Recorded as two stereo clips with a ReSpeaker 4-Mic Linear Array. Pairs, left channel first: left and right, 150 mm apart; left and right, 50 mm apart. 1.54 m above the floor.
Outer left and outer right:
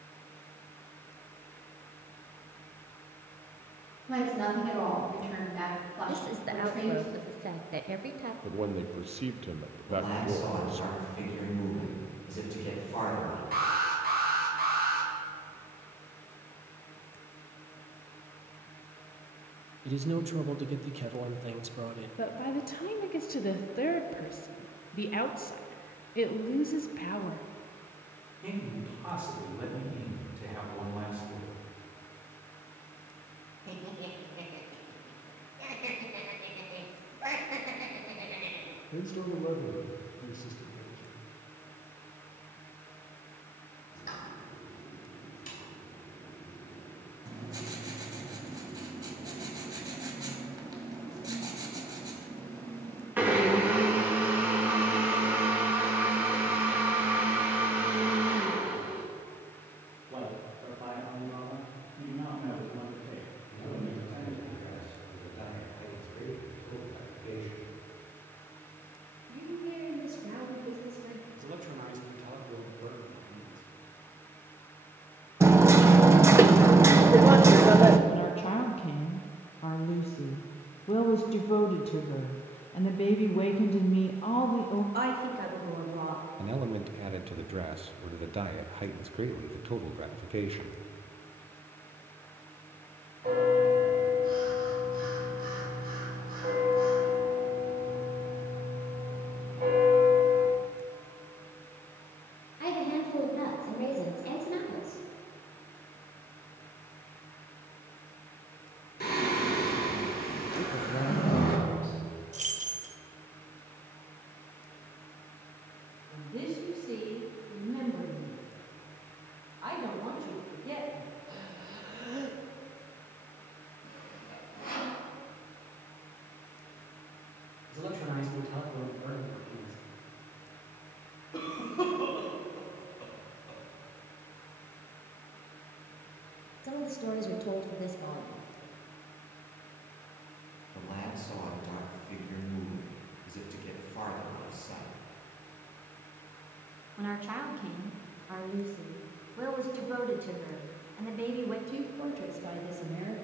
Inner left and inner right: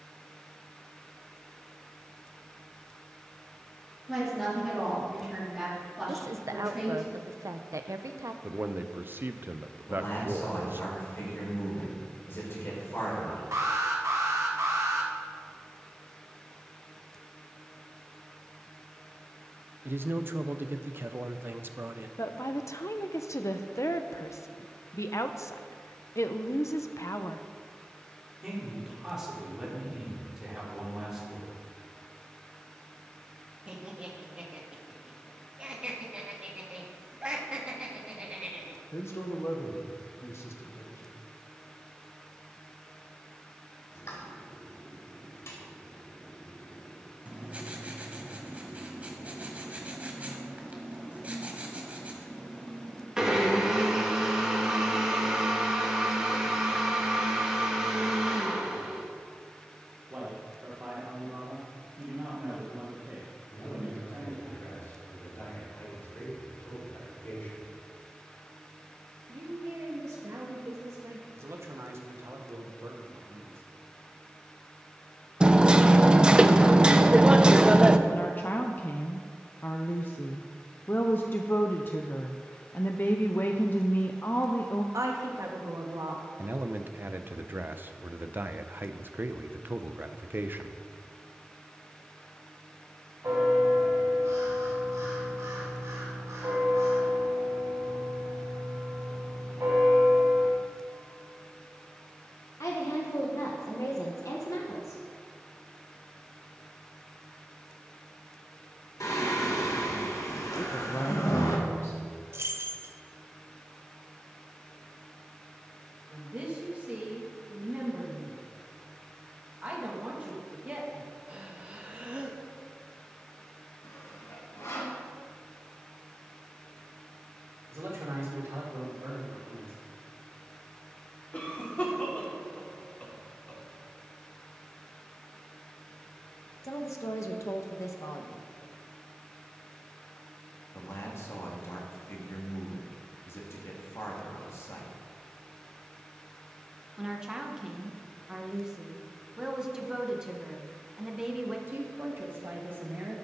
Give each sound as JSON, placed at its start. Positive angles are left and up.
{"t": 4.1, "sound": "a woman speaking", "side_deg": -5, "distance_m": 3.5}
{"t": 6.1, "sound": "a woman speaking", "side_deg": -75, "distance_m": 0.8}
{"t": 8.4, "sound": "a man speaking", "side_deg": -40, "distance_m": 0.6}
{"t": 9.9, "sound": "a man speaking", "side_deg": 50, "distance_m": 5.5}
{"t": 13.5, "sound": "an alarm", "side_deg": -75, "distance_m": 1.9}
{"t": 19.9, "sound": "a man speaking", "side_deg": -45, "distance_m": 0.7}
{"t": 22.2, "sound": "a woman speaking", "side_deg": 70, "distance_m": 0.8}
{"t": 28.4, "sound": "a man speaking", "side_deg": -10, "distance_m": 4.0}
{"t": 33.7, "sound": "laughter", "side_deg": -20, "distance_m": 2.5}
{"t": 38.9, "sound": "a man speaking", "side_deg": 55, "distance_m": 1.3}
{"t": 43.9, "sound": "a pop", "side_deg": 60, "distance_m": 2.5}
{"t": 47.2, "sound": "writing", "side_deg": -25, "distance_m": 1.8}
{"t": 53.2, "sound": "a blender", "side_deg": -10, "distance_m": 2.0}
{"t": 60.1, "sound": "a man speaking", "side_deg": -30, "distance_m": 1.8}
{"t": 63.5, "sound": "a man speaking", "side_deg": 45, "distance_m": 5.0}
{"t": 69.3, "sound": "a woman speaking", "side_deg": -80, "distance_m": 2.0}
{"t": 71.4, "sound": "a man speaking", "side_deg": -55, "distance_m": 1.7}
{"t": 75.4, "sound": "hammering", "side_deg": -15, "distance_m": 0.6}
{"t": 78.1, "sound": "a woman speaking", "side_deg": 40, "distance_m": 0.6}
{"t": 84.9, "sound": "a woman speaking", "side_deg": -80, "distance_m": 2.0}
{"t": 86.4, "sound": "a man speaking", "side_deg": -40, "distance_m": 0.7}
{"t": 93.2, "sound": "a bell", "side_deg": -70, "distance_m": 4.0}
{"t": 102.6, "sound": "a woman speaking", "side_deg": 75, "distance_m": 1.6}
{"t": 109.0, "sound": "singing", "side_deg": 85, "distance_m": 1.7}
{"t": 110.6, "sound": "a man speaking", "side_deg": 55, "distance_m": 0.8}
{"t": 112.3, "sound": "keys jangling", "side_deg": -50, "distance_m": 0.8}
{"t": 116.1, "sound": "a woman speaking", "side_deg": -30, "distance_m": 3.0}
{"t": 121.3, "sound": "breathing", "side_deg": -25, "distance_m": 1.3}
{"t": 123.8, "sound": "sawing", "side_deg": 65, "distance_m": 2.0}
{"t": 127.7, "sound": "a man speaking", "side_deg": -60, "distance_m": 5.0}
{"t": 131.3, "sound": "a cough", "side_deg": 25, "distance_m": 3.5}
{"t": 136.6, "sound": "a woman speaking", "side_deg": 75, "distance_m": 1.3}
{"t": 140.7, "sound": "a man speaking", "side_deg": 55, "distance_m": 2.5}
{"t": 147.0, "sound": "a woman speaking", "side_deg": -10, "distance_m": 1.6}
{"t": 151.7, "sound": "a woman speaking", "side_deg": -45, "distance_m": 2.0}